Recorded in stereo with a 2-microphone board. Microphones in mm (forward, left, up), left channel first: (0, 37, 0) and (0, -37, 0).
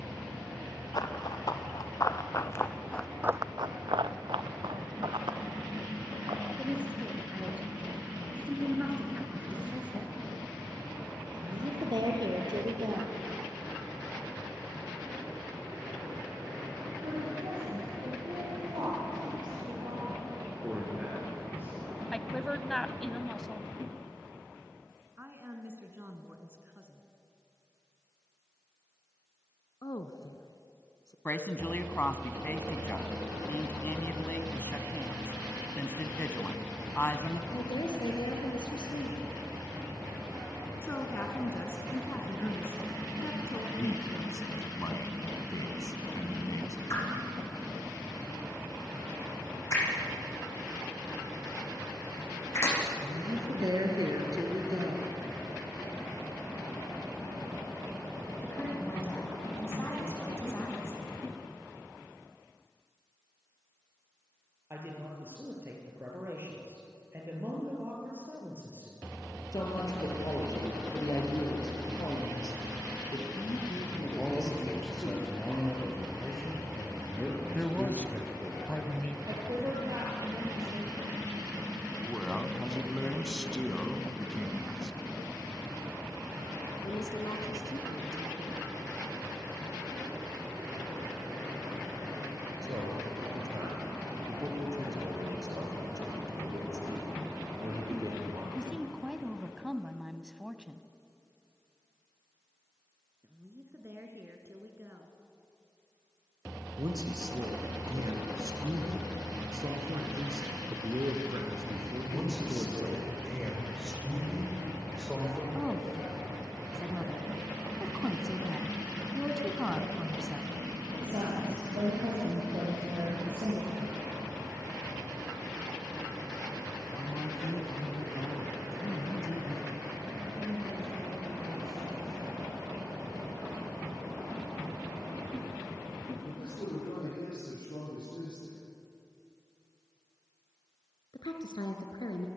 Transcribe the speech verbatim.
I quivered not in a muscle. I am Mister John Morton's cousin. Oh. Bryce and Julia Crosby, basic job. Being Annie of Lake and shut hands. Sensitive vigilant. Eyes on the So happens us and Captain Anderson have told me things like this. There, there, till we go. I did not facilitate the preparations, and among the awkward silences, so much for quality for the ideas of colleagues. The key walls of the exercise long enough of information. There was, pardon me. Well, has it learned still, the king asked. When is the last teaching? So, at the time, the book will translate this document to the where he could get more. You seem quite overcome by my misfortune. Leave the bear here till we go. Once he slid, and screamed, saw for an instant the blur of friends before once he slid, and screamed, saw for oh, said Mother. Of course you can. You're too hard on yourself. Besides, very cousin goes to her somewhere. The practice by the prairie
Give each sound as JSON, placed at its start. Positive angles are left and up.
{"t": 0.9, "sound": "running footsteps", "side_deg": 55, "distance_m": 3.0}
{"t": 6.6, "sound": "a woman speaking", "side_deg": -15, "distance_m": 3.0}
{"t": 11.3, "sound": "a woman speaking", "side_deg": -65, "distance_m": 4.5}
{"t": 17.0, "sound": "a woman speaking", "side_deg": -70, "distance_m": 9.5}
{"t": 20.6, "sound": "a man speaking", "side_deg": -25, "distance_m": 4.5}
{"t": 22.1, "sound": "a woman speaking", "side_deg": 5, "distance_m": 1.0}
{"t": 25.2, "sound": "a woman speaking", "side_deg": -30, "distance_m": 2.5}
{"t": 29.8, "sound": "a woman speaking", "side_deg": 55, "distance_m": 1.7}
{"t": 31.2, "sound": "a woman speaking", "side_deg": 25, "distance_m": 1.5}
{"t": 37.5, "sound": "a woman speaking", "side_deg": 70, "distance_m": 4.0}
{"t": 40.8, "sound": "a woman speaking", "side_deg": 30, "distance_m": 2.5}
{"t": 43.8, "sound": "a man speaking", "side_deg": 45, "distance_m": 1.5}
{"t": 46.9, "sound": "a whoosh", "side_deg": 40, "distance_m": 6.5}
{"t": 52.9, "sound": "a woman speaking", "side_deg": -55, "distance_m": 4.0}
{"t": 58.4, "sound": "a woman speaking", "side_deg": 30, "distance_m": 8.5}
{"t": 64.7, "sound": "a man speaking", "side_deg": -30, "distance_m": 6.0}
{"t": 69.5, "sound": "a woman speaking", "side_deg": 45, "distance_m": 5.0}
{"t": 74.2, "sound": "a man speaking", "side_deg": 5, "distance_m": 4.0}
{"t": 77.5, "sound": "a man speaking", "side_deg": 15, "distance_m": 1.0}
{"t": 79.3, "sound": "a woman speaking", "side_deg": -40, "distance_m": 5.0}
{"t": 82.0, "sound": "a man speaking", "side_deg": 5, "distance_m": 1.4}
{"t": 86.8, "sound": "a woman speaking", "side_deg": 55, "distance_m": 2.5}
{"t": 92.6, "sound": "a man speaking", "side_deg": -55, "distance_m": 5.5}
{"t": 98.5, "sound": "a woman speaking", "side_deg": -10, "distance_m": 1.2}
{"t": 103.2, "sound": "a woman speaking", "side_deg": -30, "distance_m": 2.5}
{"t": 106.8, "sound": "a man speaking", "side_deg": -60, "distance_m": 3.0}
{"t": 112.1, "sound": "a man speaking", "side_deg": -5, "distance_m": 9.0}
{"t": 115.5, "sound": "a woman speaking", "side_deg": -5, "distance_m": 1.7}
{"t": 121.0, "sound": "a woman speaking", "side_deg": -75, "distance_m": 7.0}
{"t": 126.9, "sound": "a man speaking", "side_deg": 45, "distance_m": 1.4}
{"t": 130.2, "sound": "a woman speaking", "side_deg": 5, "distance_m": 8.5}
{"t": 136.2, "sound": "a man speaking", "side_deg": 70, "distance_m": 9.0}
{"t": 141.1, "sound": "a woman speaking", "side_deg": 65, "distance_m": 3.0}